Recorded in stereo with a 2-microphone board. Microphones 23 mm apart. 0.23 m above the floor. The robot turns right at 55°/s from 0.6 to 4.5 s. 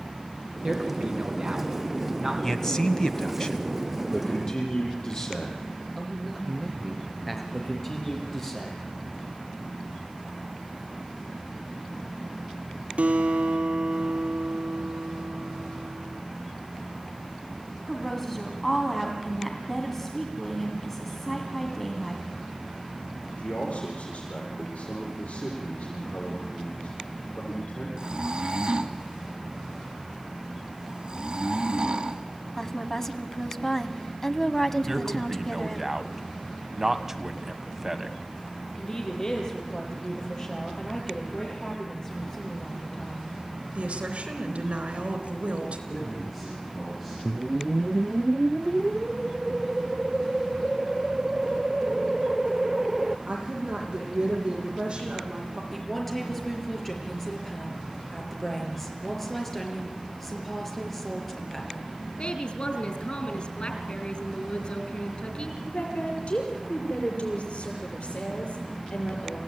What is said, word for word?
There could be no doubt. Not he had seen the abduction. The continued descent. Oh, no, that's the continued descent. The roses are all out, and that bed of Sweet William is a sight by daylight. He also suspected some of the cities in California, but he left my bicycle close by, and we'll ride into the town together. There could be no doubt, not to an empathetic. Indeed it is, replied the beautiful shell, and I get a great happiness from seeing all the time. The assertion and denial of the will to live. I could not get rid of the impression of my puppy. Eat one tablespoonful of drippings in a pan. Add the brains, one sliced onion, some parsley, salt, and pepper. Babies wasn't as common as blackberries in the woods over Kentucky. Rebecca, do you think we'd better do as the circuit of sales and let the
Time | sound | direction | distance
0.6 | a man speaking | 55° right (ahead or behind) | 2.5 m
2.4 | a man speaking | 40° left | 1.3 m
4.1 | a man speaking | 55° left (ahead or behind) | 7.5 m
6.0 | a man speaking | centre (ahead or behind) | 4.5 m
7.5 | a man speaking | 15° left (ahead or behind) | 6.5 m
13.0 | a guitar | 75° right (ahead or behind) | 3 m
17.9 | a woman speaking | 10° left (ahead or behind) | 2 m
23.4 | a man speaking | 80° left | 7 m
28.0 | snoring | 40° right (ahead or behind) | 1.6 m
32.6 | a woman speaking | 15° left (ahead or behind) | 1.3 m
34.9 | a man speaking | 15° right (ahead or behind) | 1.4 m
38.8 | a woman speaking | 30° left (ahead or behind) | 6 m
43.8 | a woman speaking | 65° right (ahead or behind) | 3.5 m
45.9 | a man speaking | 5° left (ahead or behind) | 8.5 m
47.2 | a whoosh | 20° right (ahead or behind) | 0.7 m
53.3 | a woman speaking | 40° right (ahead or behind) | 8 m
55.7 | a woman speaking | 10° left (ahead or behind) | 5 m
62.2 | a woman speaking | 50° left (ahead or behind) | 3 m
65.7 | a woman speaking | 75° left (ahead or behind) | 6.5 m